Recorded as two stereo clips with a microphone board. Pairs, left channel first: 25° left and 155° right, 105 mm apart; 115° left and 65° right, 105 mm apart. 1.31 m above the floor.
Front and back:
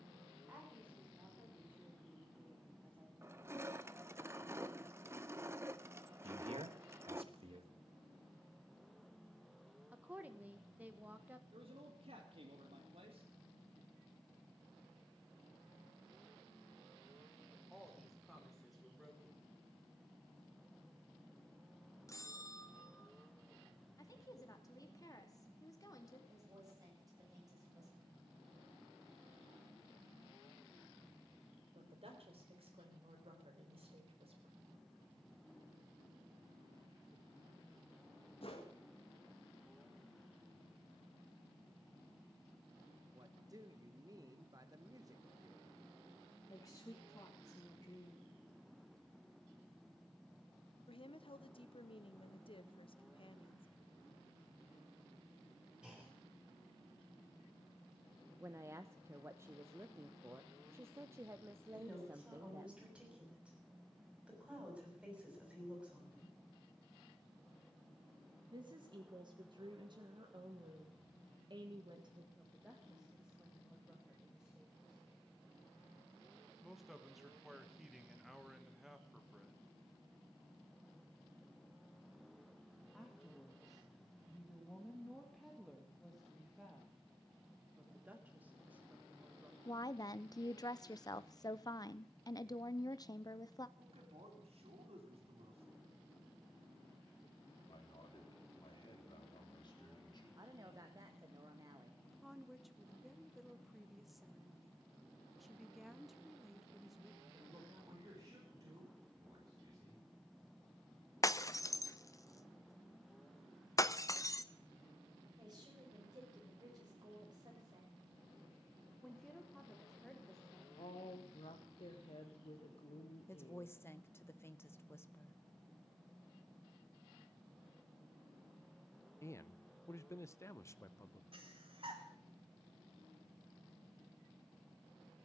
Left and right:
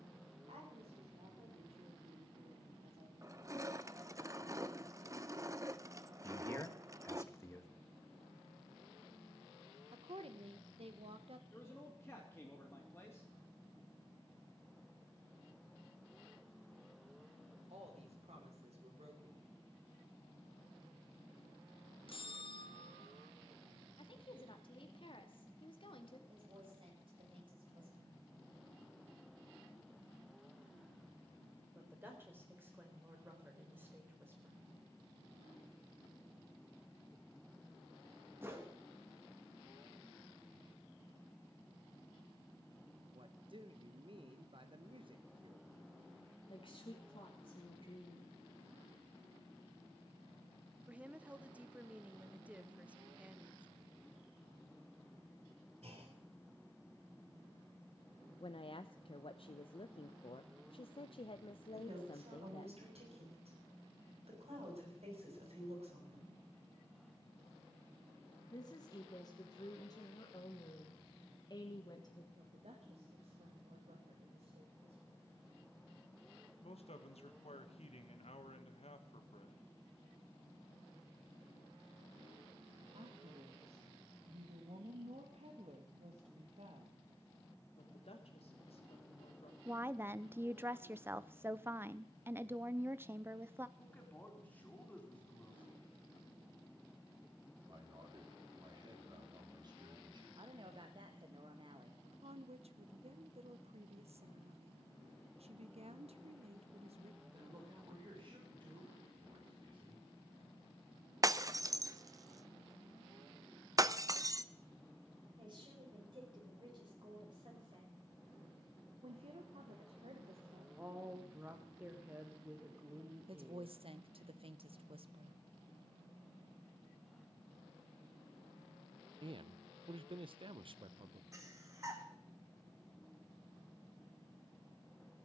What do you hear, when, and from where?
0.5 s a woman speaking: 80° right, 5 m; by 3.1 s 85° right, 3.5 m
3.2 s crushing: 105° right, 0.6 m
6.2 s a man speaking: 175° left, 1.4 m
9.9 s a woman speaking: 85° right, 1.4 m
11.5 s a man speaking: 170° right, 3 m
17.7 s a woman speaking: 65° right, 4.5 m
22.1 s a bell: 80° left, 0.9 m
24.0 s a woman speaking: 75° left, 2.5 m
26.3 s a woman speaking: 105° right, 8.5 m
31.7 s a woman speaking: 135° right, 4 m
38.4 s a whoosh: straight ahead, 2 m
43.1 s a man speaking: 105° right, 0.9 m
46.5 s a woman speaking: 80° left, 2.5 m
50.9 s a woman speaking: 10° left, 0.8 m
55.8 s a clunk: 75° right, 4.5 m
58.4 s a woman speaking: 140° left, 0.6 m
61.7 s a woman speaking: 80° right, 6.5 m
68.5 s a woman speaking: 160° left, 1.6 m
72.4 s a woman speaking: 75° right, 2.5 m
76.6 s a man speaking: 115° left, 1.6 m
82.9 s a woman speaking: 65° right, 1.9 m
87.8 s a woman speaking: 125° left, 3 m
89.7 s a woman speaking: 10° right, 0.6 m
93.8 s a man speaking: 175° right, 4 m
97.7 s a man speaking: 20° right, 4 m
100.4 s a woman speaking: 105° right, 1.4 m
102.0 s a woman speaking: 70° right, 1.1 m
107.3 s a man speaking: 105° right, 4.5 m
111.2 s breaking glass: 25° right, 0.5 m
115.4 s a woman speaking: 110° right, 6.5 m
119.0 s a woman speaking: 65° right, 1.5 m
120.8 s a woman speaking: straight ahead, 1.1 m
123.3 s a woman speaking: 45° right, 0.8 m
129.2 s a man speaking: 40° right, 0.5 m
131.3 s breathing: 125° right, 2.5 m